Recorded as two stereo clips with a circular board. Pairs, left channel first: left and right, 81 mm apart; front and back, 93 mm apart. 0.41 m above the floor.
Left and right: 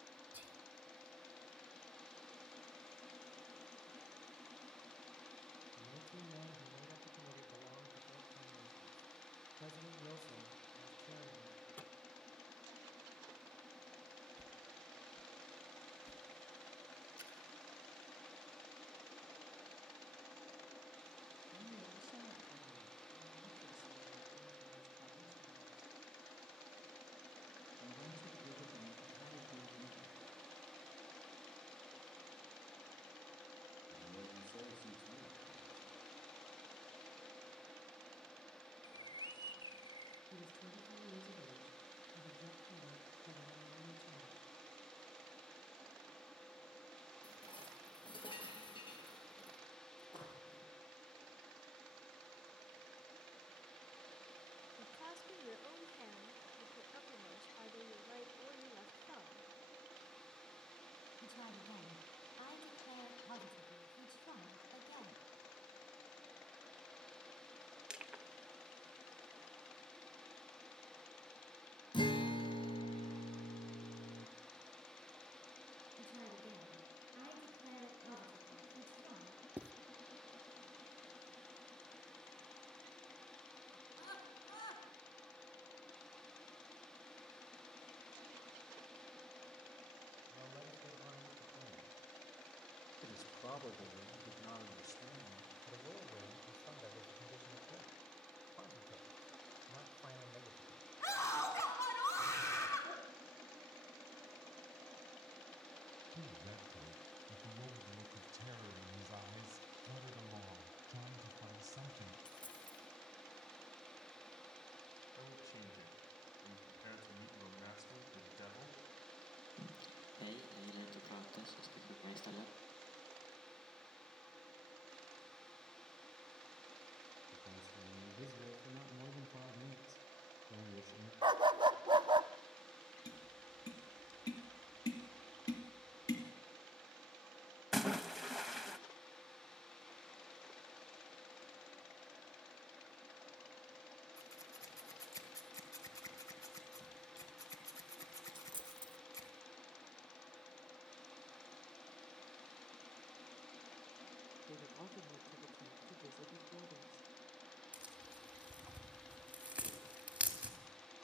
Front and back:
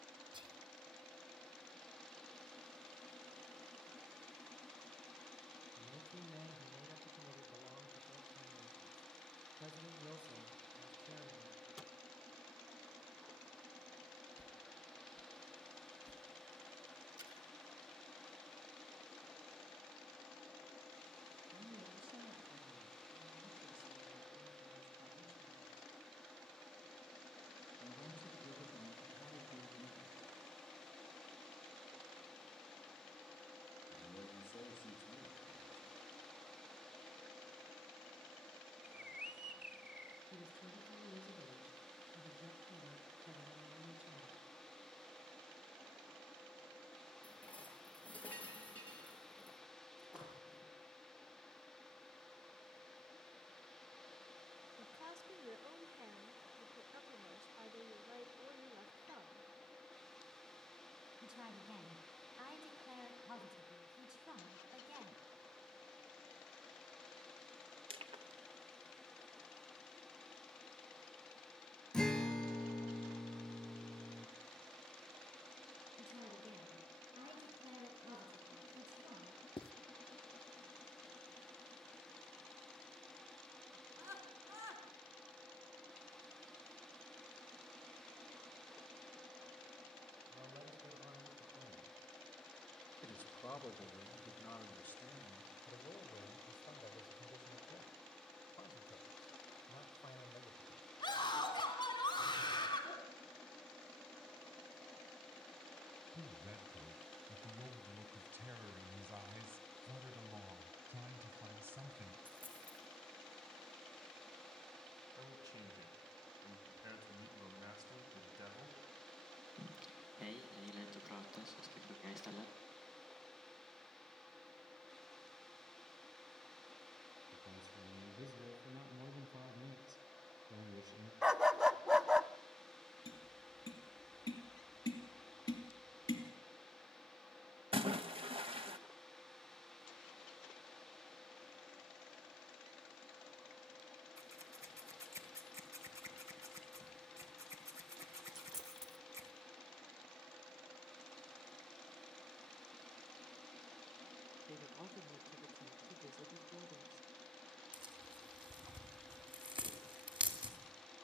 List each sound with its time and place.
0.3 s whispering: 155° right, 2 m
5.8 s a man speaking: 110° left, 1.5 m
11.8 s a microwave: 90° left, 0.5 m
14.4 s a whoosh: 70° left, 2 m
17.2 s a splash: 150° right, 4 m
21.5 s a woman speaking: 175° right, 2.5 m
27.8 s a woman speaking: 70° left, 3.5 m
33.9 s a man speaking: 65° left, 5.5 m
38.8 s a bird: 100° left, 1.0 m
40.3 s a woman speaking: 100° left, 5.5 m
47.2 s dishes clattering: 75° left, 5.5 m
50.0 s a splash: 100° left, 7.5 m
54.8 s a woman speaking: 170° left, 1.3 m
61.2 s a woman speaking: 95° left, 2.5 m
67.9 s crushing: 170° right, 1.0 m
71.9 s a guitar: 80° left, 1.3 m
76.0 s a woman speaking: 160° left, 8.5 m
79.6 s writing: 20° right, 0.7 m
83.7 s a scream: 120° left, 4.5 m
90.3 s a man speaking: 155° right, 3.5 m
93.0 s a man speaking: 65° left, 1.8 m
95.7 s a man speaking: 20° left, 2 m
101.0 s a scream: 35° left, 3 m
106.1 s a man speaking: 120° right, 1.6 m
112.2 s a dropped coin: 110° left, 4 m
115.2 s a man speaking: 135° left, 3.5 m
119.6 s singing: 95° left, 2.5 m
127.3 s a man speaking: 140° right, 4 m
131.2 s a dog barking: 100° right, 0.5 m
133.1 s tapping: 50° left, 3 m
137.7 s a splash: straight behind, 1.0 m
144.2 s scissors: 125° left, 1.9 m
148.3 s a dropped coin: 95° right, 0.8 m
154.5 s a woman speaking: 95° left, 0.9 m
157.7 s tearing paper: 165° right, 2.5 m